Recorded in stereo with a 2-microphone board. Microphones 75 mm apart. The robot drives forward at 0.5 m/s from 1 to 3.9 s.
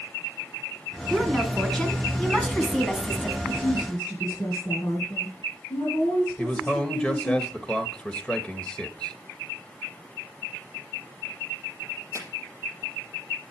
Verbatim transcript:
You have no fortune. You must receive assistance. He was home just as the clocks were striking six.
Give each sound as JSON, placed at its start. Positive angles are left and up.
{"t": 1.1, "sound": "a woman speaking", "side_deg": 5, "distance_m": 2.5}
{"t": 3.5, "sound": "a woman speaking", "side_deg": 55, "distance_m": 3.5}
{"t": 6.4, "sound": "a man speaking", "side_deg": 15, "distance_m": 1.2}
{"t": 12.1, "sound": "a finger snap", "side_deg": 50, "distance_m": 5.0}